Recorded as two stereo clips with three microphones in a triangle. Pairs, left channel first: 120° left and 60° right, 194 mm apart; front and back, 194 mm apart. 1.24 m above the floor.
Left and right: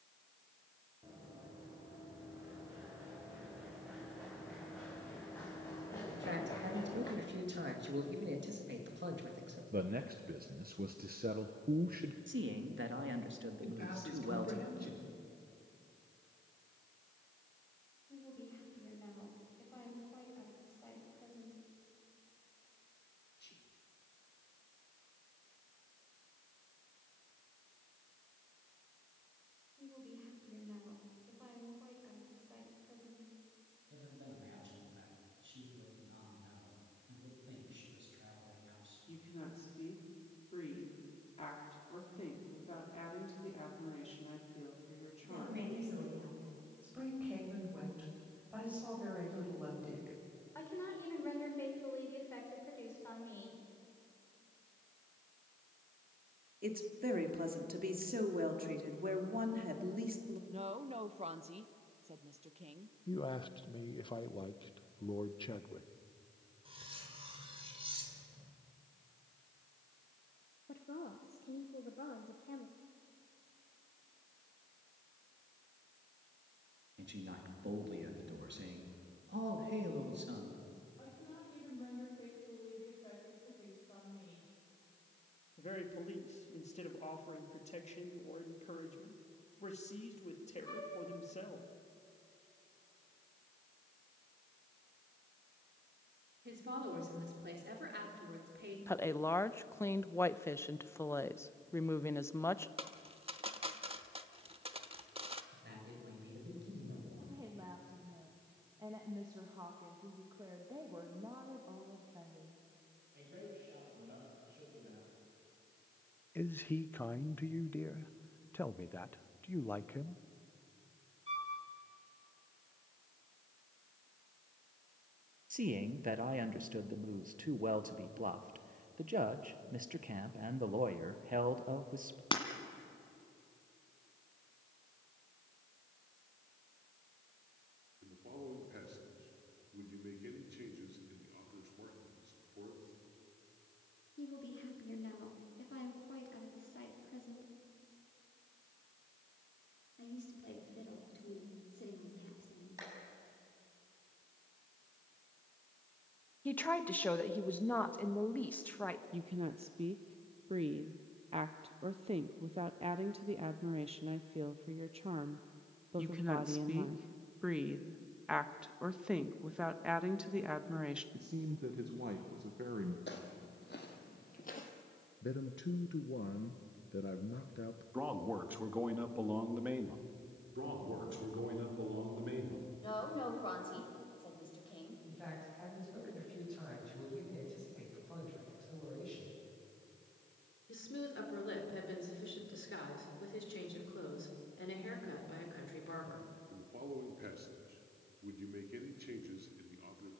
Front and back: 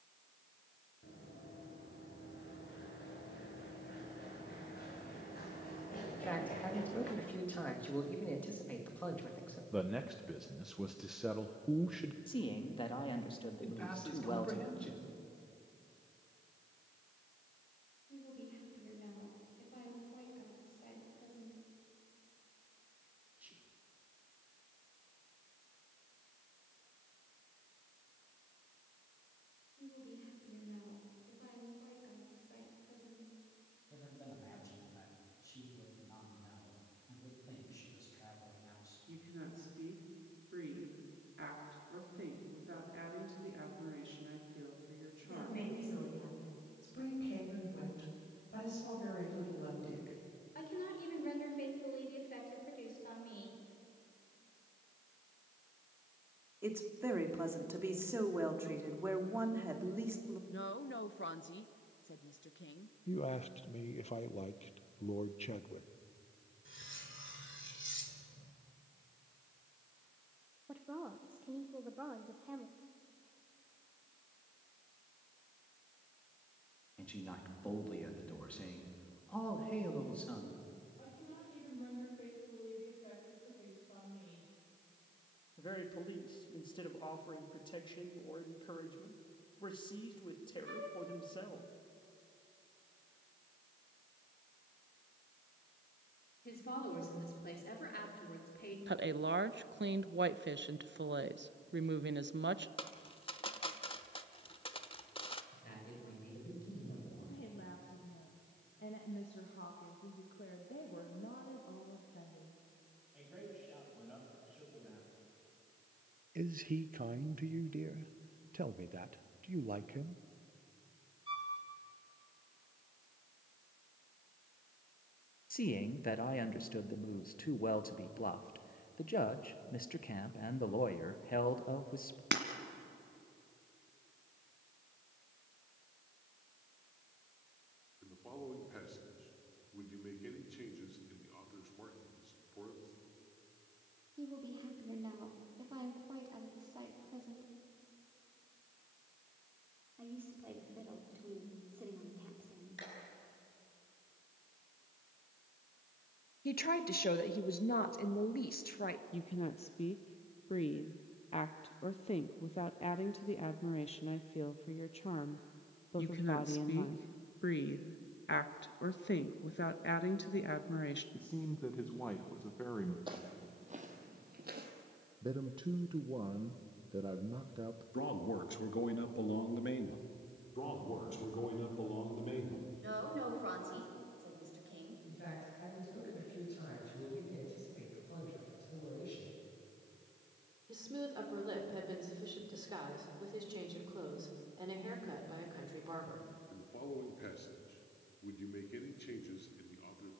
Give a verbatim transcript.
In fact, having spoken a few times, you will even anticipate the plunge with ex- The next business was to settle who should. Seeing that I understood the It moves passes too well to. comprehension. I will be happier now, if I am quite out of sight of prison. I will be happier now, if I am quite out of sight of prison. I can then imagine that she's looking on now and would think she was traveling out. You cannot speak, breathe, act, or think without adding to the admiration I feel for your That charm. made easily happen. Spring came and went, but I saw very little of Dick. I cannot even render faithfully the effect it produced on me. It's very pleasant to be so well treated where one had least. No, no, Phronsie, said Mister King. You asked me if I liked Lord Chadwick. What frogs came for the bronze of Hamlet? And she knocked boldly at the door, saying, "All hail, old son." I cannot even render faithfully the effect it produced on me. The very police, instead of offering protection or encouragement, were seized with terror for themselves. His followers in this place ever afterwards paid. Cut a large, cleaned whitefish into fillets, removing as much. That it might be a bikini no more. They laughed at him, and at Mister Hawkins, who declared they were not at all offended. A great shout went up to show them out. Is he kind to you, dear? Tell me that. Do you like him? Seeing that I understood the moves too well to be bluffed, the judge, Mister Camp, and the lawyer held a whisper. In the following passage, would you make any changes in the author's markings for it? He will be happier now, if I am quite out of the sight of prison. I used to play the fiddle between sitting on the capstan. He tried to show that he was not in the least frightened. You cannot speak, breathe, act, or think without adding to the admiration I feel for your charm, both of body and mind. You cannot speak, breathe, act, or think without adding to the admiration. It seemed that his wife was a ferryman. Bet him two to one that I've knocked out. The broad works were going up along the main line. Broad works were going up along the main line. No, no, Phronsie, said Mister King. In fact, having spoken a few times, you will even anticipate the plunge with exhilaration. His smooth upper lip had been sufficient disguise, with his change of clothes, and a haircut by a country barber. In the following passage, would you make any changes in the author's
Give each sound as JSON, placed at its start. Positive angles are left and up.
{"t": 1.0, "sound": "running footsteps", "azimuth_deg": 5, "distance_m": 8.5}
{"t": 6.1, "sound": "a man speaking", "azimuth_deg": -80, "distance_m": 2.5}
{"t": 9.7, "sound": "a man speaking", "azimuth_deg": -95, "distance_m": 0.9}
{"t": 12.3, "sound": "a man speaking", "azimuth_deg": -60, "distance_m": 1.9}
{"t": 13.6, "sound": "a man speaking", "azimuth_deg": 85, "distance_m": 4.0}
{"t": 18.1, "sound": "a woman speaking", "azimuth_deg": 40, "distance_m": 6.5}
{"t": 23.4, "sound": "whispering", "azimuth_deg": 100, "distance_m": 1.5}
{"t": 29.8, "sound": "a woman speaking", "azimuth_deg": 25, "distance_m": 6.5}
{"t": 33.9, "sound": "a man speaking", "azimuth_deg": -75, "distance_m": 8.5}
{"t": 39.1, "sound": "a woman speaking", "azimuth_deg": 175, "distance_m": 3.5}
{"t": 45.2, "sound": "a woman speaking", "azimuth_deg": -35, "distance_m": 8.5}
{"t": 46.8, "sound": "a woman speaking", "azimuth_deg": 20, "distance_m": 6.5}
{"t": 50.5, "sound": "a woman speaking", "azimuth_deg": 40, "distance_m": 5.0}
{"t": 56.6, "sound": "a woman speaking", "azimuth_deg": -100, "distance_m": 2.5}
{"t": 60.5, "sound": "a woman speaking", "azimuth_deg": -5, "distance_m": 0.8}
{"t": 63.1, "sound": "a man speaking", "azimuth_deg": 55, "distance_m": 0.8}
{"t": 66.7, "sound": "cutlery clinking", "azimuth_deg": 0, "distance_m": 2.5}
{"t": 70.7, "sound": "a woman speaking", "azimuth_deg": 100, "distance_m": 1.1}
{"t": 77.0, "sound": "a man speaking", "azimuth_deg": -85, "distance_m": 2.5}
{"t": 81.0, "sound": "a woman speaking", "azimuth_deg": 55, "distance_m": 5.0}
{"t": 85.6, "sound": "a man speaking", "azimuth_deg": 65, "distance_m": 2.0}
{"t": 90.7, "sound": "a flute", "azimuth_deg": -170, "distance_m": 4.0}
{"t": 96.5, "sound": "a woman speaking", "azimuth_deg": -35, "distance_m": 4.0}
{"t": 98.9, "sound": "a woman speaking", "azimuth_deg": -165, "distance_m": 0.7}
{"t": 102.8, "sound": "a dropped coin", "azimuth_deg": -35, "distance_m": 1.0}
{"t": 105.5, "sound": "a man speaking", "azimuth_deg": -40, "distance_m": 7.0}
{"t": 107.2, "sound": "a woman speaking", "azimuth_deg": 10, "distance_m": 1.9}
{"t": 113.1, "sound": "a man speaking", "azimuth_deg": -90, "distance_m": 7.5}
{"t": 116.3, "sound": "a man speaking", "azimuth_deg": -165, "distance_m": 0.7}
{"t": 121.3, "sound": "a violin", "azimuth_deg": -120, "distance_m": 4.0}
{"t": 125.5, "sound": "a man speaking", "azimuth_deg": -25, "distance_m": 1.0}
{"t": 132.3, "sound": "breaking glass", "azimuth_deg": 180, "distance_m": 2.0}
{"t": 138.0, "sound": "a man speaking", "azimuth_deg": -90, "distance_m": 3.5}
{"t": 144.2, "sound": "a woman speaking", "azimuth_deg": 110, "distance_m": 3.5}
{"t": 150.0, "sound": "a woman speaking", "azimuth_deg": 100, "distance_m": 4.0}
{"t": 152.8, "sound": "a clap", "azimuth_deg": 15, "distance_m": 7.5}
{"t": 156.4, "sound": "a woman speaking", "azimuth_deg": 40, "distance_m": 1.2}
{"t": 159.1, "sound": "a woman speaking", "azimuth_deg": -30, "distance_m": 0.6}
{"t": 166.0, "sound": "a woman speaking", "azimuth_deg": 25, "distance_m": 0.9}
{"t": 171.1, "sound": "a man speaking", "azimuth_deg": -80, "distance_m": 1.3}
{"t": 173.1, "sound": "footsteps", "azimuth_deg": 115, "distance_m": 3.0}
{"t": 175.2, "sound": "a man speaking", "azimuth_deg": 115, "distance_m": 0.9}
{"t": 177.9, "sound": "a man speaking", "azimuth_deg": 20, "distance_m": 1.5}
{"t": 180.6, "sound": "a man speaking", "azimuth_deg": -50, "distance_m": 4.0}
{"t": 182.8, "sound": "a woman speaking", "azimuth_deg": -175, "distance_m": 5.0}
{"t": 185.1, "sound": "a man speaking", "azimuth_deg": 25, "distance_m": 8.5}
{"t": 190.7, "sound": "a woman speaking", "azimuth_deg": 110, "distance_m": 4.0}
{"t": 196.5, "sound": "a man speaking", "azimuth_deg": -25, "distance_m": 2.0}